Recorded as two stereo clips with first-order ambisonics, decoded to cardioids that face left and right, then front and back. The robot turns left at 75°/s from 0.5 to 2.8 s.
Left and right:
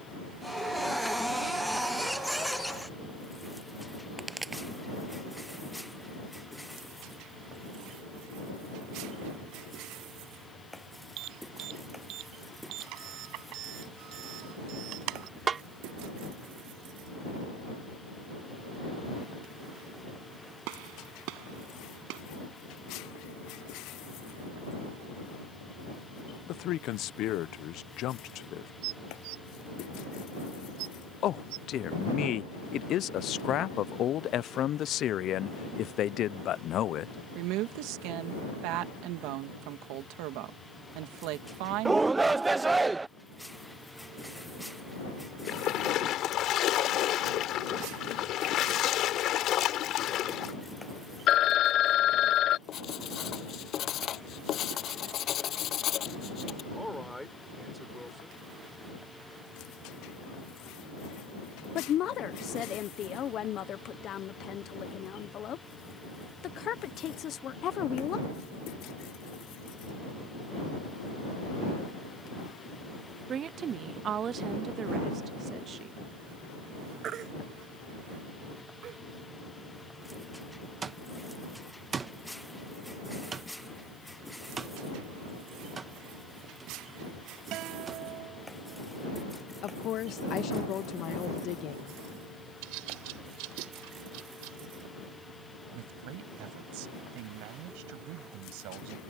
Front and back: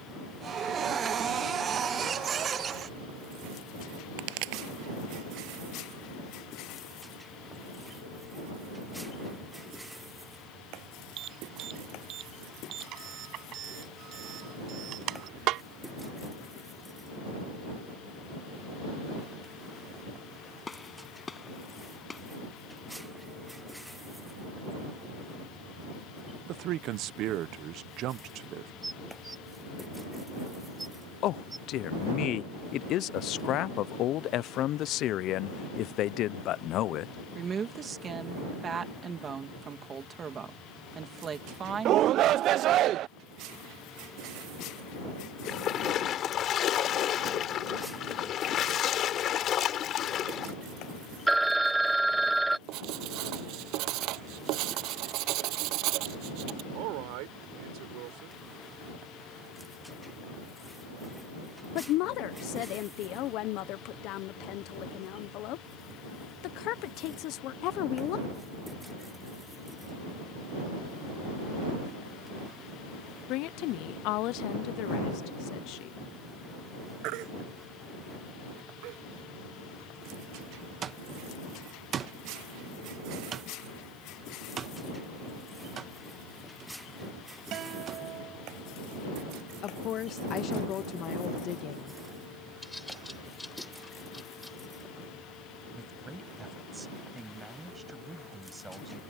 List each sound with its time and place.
4.2 s a pop: 170° right
11.2 s an alarm: 130° right
15.5 s a snare drum: 150° right
20.7 s a gunshot: 75° right
26.5 s a man speaking: 135° left
28.8 s dishes clattering: 95° right
31.2 s a man speaking: 40° left
37.4 s a woman speaking: 110° right
41.9 s a shout: 165° right
45.5 s a splash: 45° left
51.3 s a phone ringing: 95° left
52.7 s writing: 145° left
56.7 s a man speaking: straight behind
61.8 s a woman speaking: 35° left
73.3 s a woman speaking: 30° right
77.0 s a baby crying: 145° right
80.8 s an alarm clock: 140° right
87.5 s a guitar: 130° right
89.6 s a woman speaking: 45° left
92.6 s a bird: 85° right
95.7 s a man speaking: 95° right